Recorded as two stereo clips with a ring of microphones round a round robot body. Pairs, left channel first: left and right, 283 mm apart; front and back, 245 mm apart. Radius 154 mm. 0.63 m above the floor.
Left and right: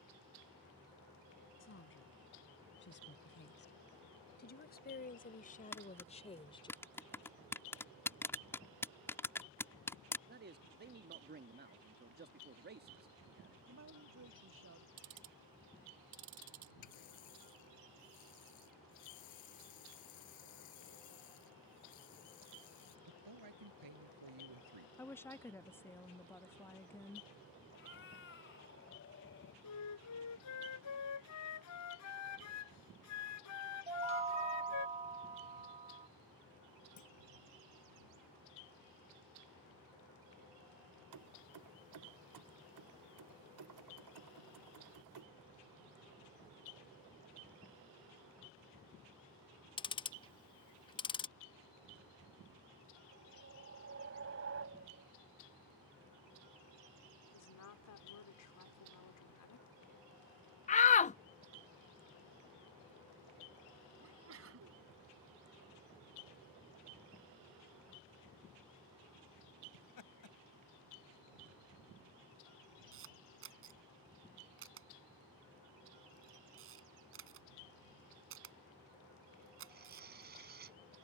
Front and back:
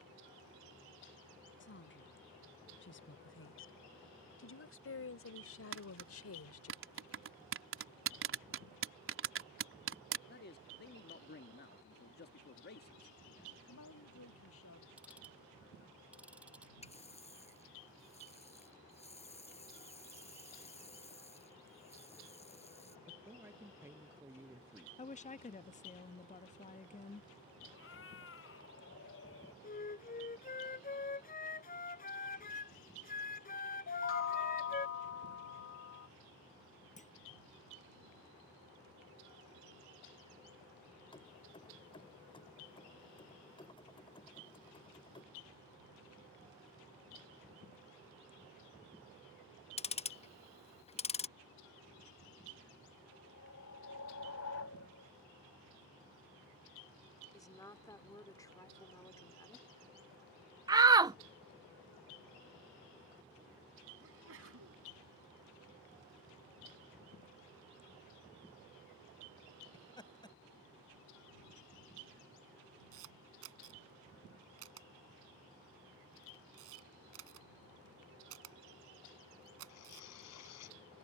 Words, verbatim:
Sandra, she spoke with haste. Did you experience any shadow of a change? That is, they need not bring them out until just before the races. Come on, drink yourself. I wish I could have a sail in the Butterfly again. That word a trifle melodramatic? Ow!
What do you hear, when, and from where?
1.6 s a woman speaking: 40° left; by 6.7 s 15° left
5.7 s tapping: 170° left
10.3 s a man speaking: 40° right
13.7 s a woman speaking: 45° right
15.0 s ticking: 95° right
16.8 s a running tap: 65° left
23.1 s a man speaking: 95° right
25.0 s a woman speaking: 15° left
27.7 s a cat meowing: 35° left
29.6 s a flute: 55° left
33.9 s a chime: 25° right
37.0 s a clunk: 60° left
41.1 s keys jangling: 75° right
49.8 s ticking: 35° left
53.1 s a whoosh: 40° right
57.3 s a woman speaking: 75° left
60.7 s a shout: 120° left
64.0 s a sneeze: 135° right
69.7 s laughter: 75° left
72.9 s a camera shutter: 135° right
79.7 s tearing paper: 30° right